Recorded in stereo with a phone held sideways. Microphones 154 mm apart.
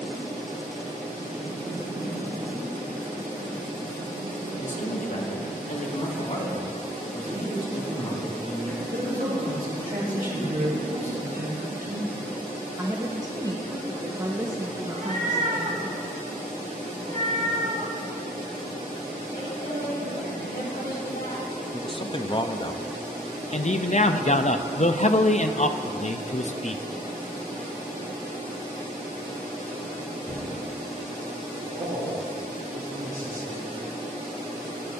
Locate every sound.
4.6 s a man speaking: 50° left (ahead or behind), 1.3 m; by 8.8 s 35° left (ahead or behind), 3.5 m
8.9 s a man speaking: 65° right (ahead or behind), 4 m
12.8 s a woman speaking: 20° right (ahead or behind), 0.9 m
14.9 s a cat meowing: 55° right (ahead or behind), 1.8 m
19.3 s a woman speaking: 85° left, 5 m
21.7 s a man speaking: 35° left (ahead or behind), 0.6 m
23.5 s a man speaking: 50° left (ahead or behind), 0.5 m
30.3 s typing on a keyboard: 20° left (ahead or behind), 3 m
31.7 s a man speaking: 65° right (ahead or behind), 3 m